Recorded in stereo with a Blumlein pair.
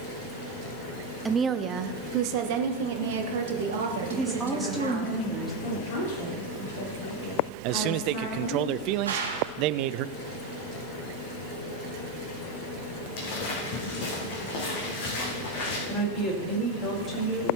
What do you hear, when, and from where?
1.2 s a woman speaking: 15° right, 0.8 m; by 5.1 s 65° right, 2.5 m
4.1 s a woman speaking: 10° right, 2.5 m
5.6 s a woman speaking: 50° left, 4.5 m
7.6 s a man speaking: 40° right, 0.5 m
9.1 s a gunshot: 65° right, 3.5 m
13.2 s footsteps: 50° left, 5 m
15.9 s a woman speaking: 30° left, 5 m